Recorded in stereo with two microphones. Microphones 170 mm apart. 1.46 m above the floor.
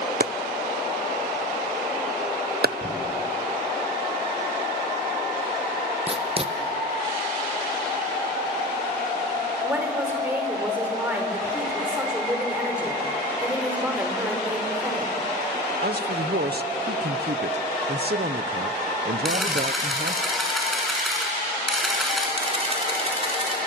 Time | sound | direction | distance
0.2 | chopping | 65° right (ahead or behind) | 0.6 m
2.8 | a door slam | 30° right (ahead or behind) | 7 m
6.1 | writing | 35° right (ahead or behind) | 1.0 m
9.6 | a woman speaking | 10° right (ahead or behind) | 4 m
15.8 | a man speaking | 70° right (ahead or behind) | 0.9 m
19.2 | a camera shutter | centre (ahead or behind) | 6.5 m
22.4 | a camera shutter | 35° right (ahead or behind) | 4.5 m